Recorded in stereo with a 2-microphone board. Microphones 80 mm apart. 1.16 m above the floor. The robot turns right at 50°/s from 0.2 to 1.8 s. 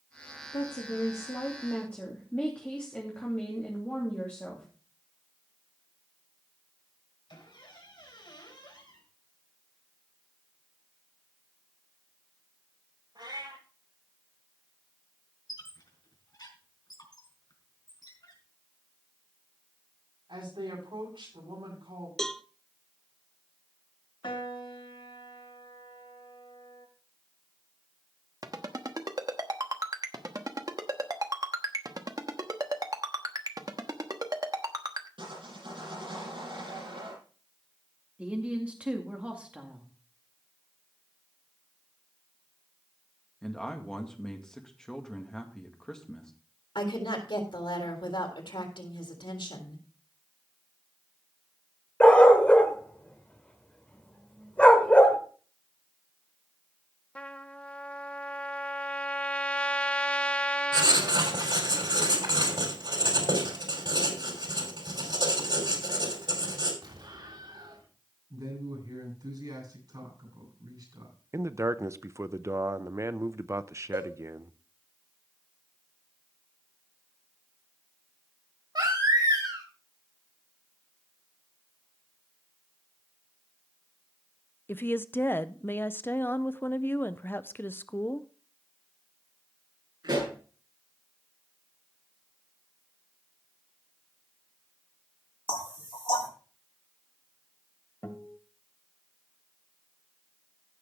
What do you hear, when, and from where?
0.5 s a woman speaking: 100° left, 2.5 m; by 4.7 s 165° left, 2.5 m
7.3 s a squeak: 75° left (ahead or behind), 4 m
13.2 s a cat meowing: 60° right (ahead or behind), 8.5 m
15.5 s a squeak: 55° left (ahead or behind), 4.5 m
20.3 s a woman speaking: 85° right, 9 m
22.2 s a cowbell: 5° left (ahead or behind), 0.5 m
24.2 s a piano: 75° left (ahead or behind), 1.6 m
28.4 s a ringtone: 50° right (ahead or behind), 1.1 m
35.2 s sawing: 80° right, 9 m
38.2 s a woman speaking: 15° right (ahead or behind), 2 m
43.4 s a man speaking: 10° left (ahead or behind), 1.9 m
46.8 s a woman speaking: 90° left, 3.5 m
52.0 s a dog barking: 15° left (ahead or behind), 1.9 m
57.1 s a trumpet: 15° left (ahead or behind), 0.6 m
60.7 s writing: 70° right (ahead or behind), 3 m
66.8 s an explosion: 80° right, 3.5 m
68.3 s a man speaking: 55° right (ahead or behind), 8 m
71.3 s a man speaking: 35° right (ahead or behind), 0.6 m
73.9 s a cowbell: 85° right, 7.5 m
78.8 s a baby crying: 60° right (ahead or behind), 4 m
84.7 s a woman speaking: 25° left (ahead or behind), 0.5 m
90.0 s a pop: 65° right (ahead or behind), 7.5 m
95.5 s knocking: 75° left (ahead or behind), 3 m
98.0 s a guitar: 35° left (ahead or behind), 1.7 m